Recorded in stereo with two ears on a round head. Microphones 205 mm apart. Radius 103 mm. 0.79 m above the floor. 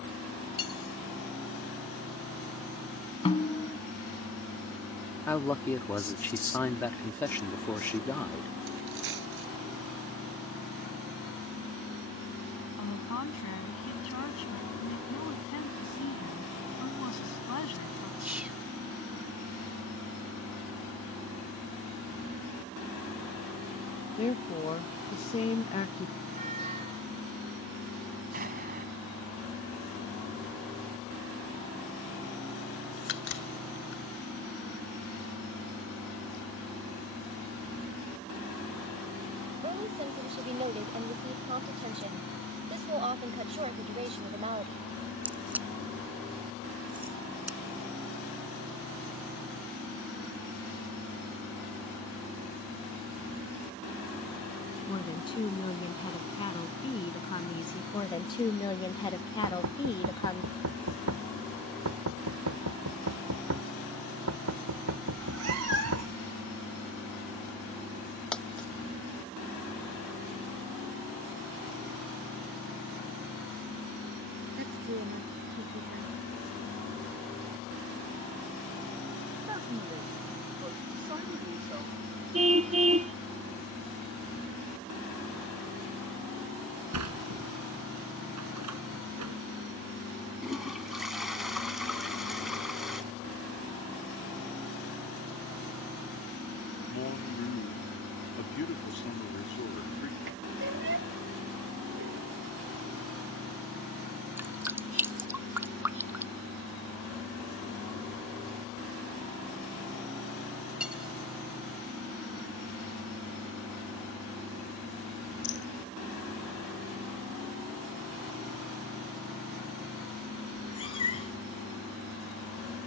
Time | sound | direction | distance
0.6 | cutlery clinking | 20° left (ahead or behind) | ?
3.2 | a snare drum | 20° left (ahead or behind) | ?
5.3 | a man speaking | 10° left (ahead or behind) | ?
8.7 | a dropped coin | 50° right (ahead or behind) | ?
12.8 | a woman speaking | 65° left (ahead or behind) | ?
18.2 | whispering | 5° right (ahead or behind) | ?
24.2 | a woman speaking | 25° left (ahead or behind) | ?
26.2 | a squeak | 30° right (ahead or behind) | ?
28.3 | an explosion | 35° right (ahead or behind) | ?
33.0 | a crack | 50° left (ahead or behind) | ?
39.6 | a woman speaking | 25° right (ahead or behind) | ?
45.2 | a crack | 10° right (ahead or behind) | ?
54.9 | a woman speaking | 20° left (ahead or behind) | ?
57.9 | a woman speaking | 15° left (ahead or behind) | ?
59.4 | knocking | 70° right (ahead or behind) | ?
65.1 | a cat meowing | 60° right (ahead or behind) | ?
68.3 | a dropped coin | 5° left (ahead or behind) | ?
74.6 | a woman speaking | 40° right (ahead or behind) | ?
79.5 | a woman speaking | 20° right (ahead or behind) | ?
82.3 | a car horn | 30° right (ahead or behind) | ?
86.9 | a sliding door | 70° right (ahead or behind) | ?
90.4 | a toilet flushing | centre (ahead or behind) | ?
96.9 | a man speaking | 50° left (ahead or behind) | ?
100.3 | a squeak | 45° right (ahead or behind) | ?
104.4 | dripping | 10° right (ahead or behind) | ?
110.8 | cutlery clinking | 5° right (ahead or behind) | ?
115.5 | a rattle | 45° left (ahead or behind) | ?
120.5 | a cat meowing | 25° left (ahead or behind) | ?